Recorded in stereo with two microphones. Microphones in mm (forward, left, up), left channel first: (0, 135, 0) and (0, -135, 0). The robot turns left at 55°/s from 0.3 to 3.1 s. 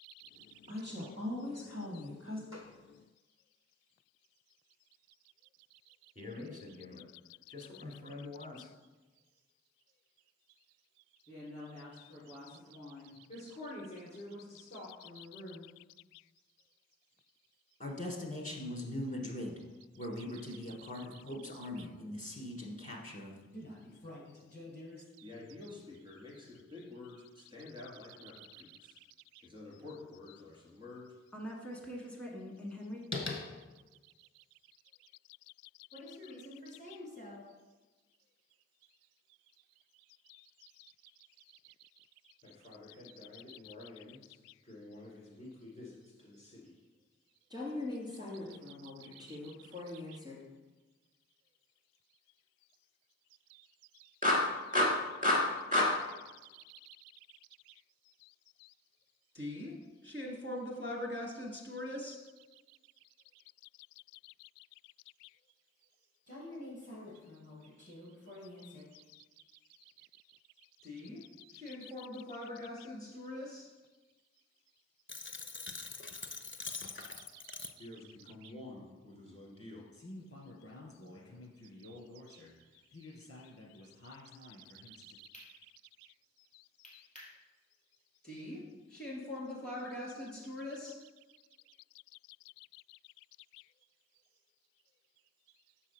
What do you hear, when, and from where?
0.7 s a woman speaking: 35° right, 3.5 m; by 2.4 s 130° right, 3.5 m
2.5 s a gunshot: 80° right, 1.3 m
6.2 s a man speaking: 30° right (ahead or behind), 1.3 m
11.3 s a woman speaking: 5° left (ahead or behind), 3 m
13.3 s a woman speaking: 25° left (ahead or behind), 2 m
17.8 s a man speaking: 30° left (ahead or behind), 1.4 m
23.5 s a man speaking: 40° left (ahead or behind), 3 m
25.2 s a man speaking: 15° right (ahead or behind), 2.5 m
31.3 s a woman speaking: 5° left (ahead or behind), 1.1 m
33.1 s tapping: 45° left (ahead or behind), 1.5 m
35.9 s a woman speaking: 30° left (ahead or behind), 1.9 m
42.4 s a man speaking: 25° left (ahead or behind), 1.9 m
47.5 s a woman speaking: 15° right (ahead or behind), 2.5 m
54.2 s a clap: 30° right (ahead or behind), 1.7 m
59.4 s a woman speaking: 45° right (ahead or behind), 1.4 m
66.3 s a woman speaking: 40° left (ahead or behind), 3 m
70.8 s a woman speaking: 35° right (ahead or behind), 1.6 m
75.1 s a dropped coin: 45° left (ahead or behind), 0.5 m
77.8 s a man speaking: 20° left (ahead or behind), 1.7 m
79.9 s a man speaking: 55° left (ahead or behind), 2.5 m
85.3 s cutlery clinking: 30° left (ahead or behind), 2 m
88.2 s a woman speaking: 5° left (ahead or behind), 2.5 m